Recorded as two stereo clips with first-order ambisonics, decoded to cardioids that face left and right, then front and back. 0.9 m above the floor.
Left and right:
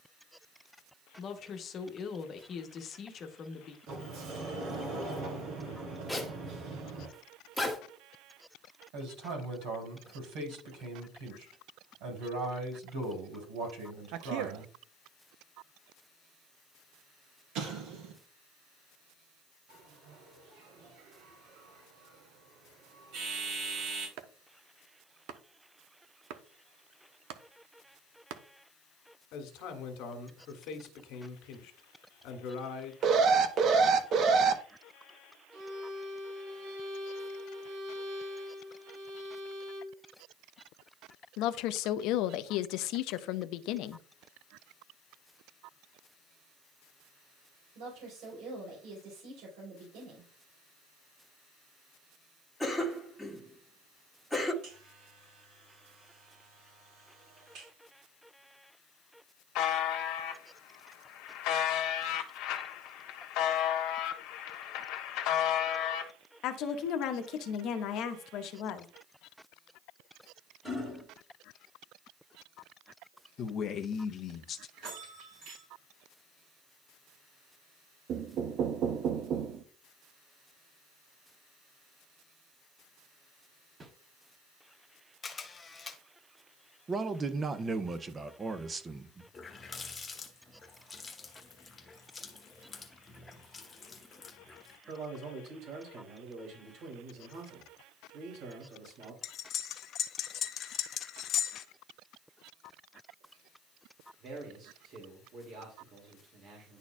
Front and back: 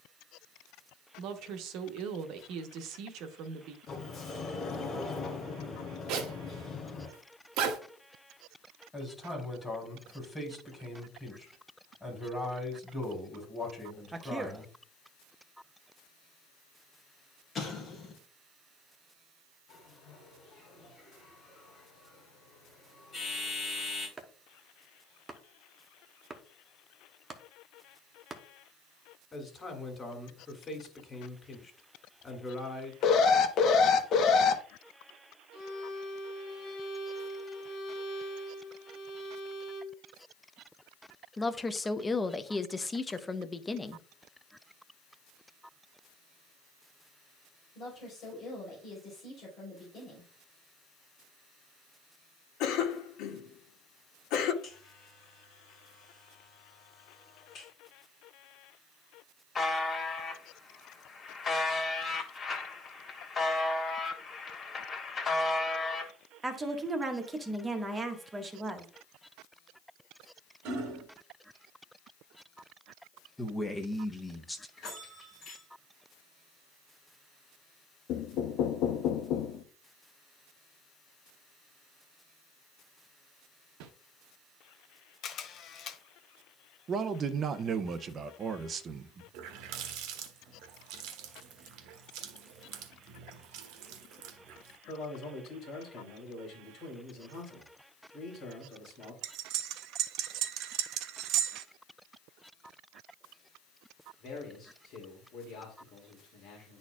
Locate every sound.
1.2 s a woman speaking: 150° left, 0.9 m
3.9 s a sliding door: 60° right, 1.8 m
6.1 s a zipper: straight behind, 1.2 m
8.9 s a man speaking: 80° right, 4.5 m
14.1 s a man speaking: 105° right, 0.6 m
17.6 s an explosion: 65° right, 3 m
19.7 s a bell: 70° right, 4 m
24.2 s chopping: 110° right, 0.7 m
29.3 s a man speaking: 70° left, 1.9 m
33.0 s an alarm: 45° right, 0.7 m
35.5 s a violin: 50° right, 5 m
41.4 s a woman speaking: 75° left, 0.5 m
47.8 s a woman speaking: 60° right, 4 m
52.6 s a cough: straight ahead, 1.6 m
54.6 s a buzzer: 55° right, 5 m
59.5 s a buzzer: 65° left, 1.2 m
66.4 s a woman speaking: 105° left, 0.9 m
70.7 s hammering: 165° right, 1.9 m
73.4 s a man speaking: 75° left, 0.7 m
74.8 s a bell: 60° right, 4.5 m
78.1 s knocking: 40° right, 0.6 m
83.8 s a whoosh: 165° right, 0.8 m
85.2 s a camera shutter: 25° left, 0.8 m
86.9 s a man speaking: 150° right, 0.5 m
89.3 s a running tap: 165° left, 1.1 m
94.9 s a man speaking: 50° right, 4 m
99.2 s cutlery clinking: 145° left, 0.6 m
104.2 s a man speaking: 40° right, 2 m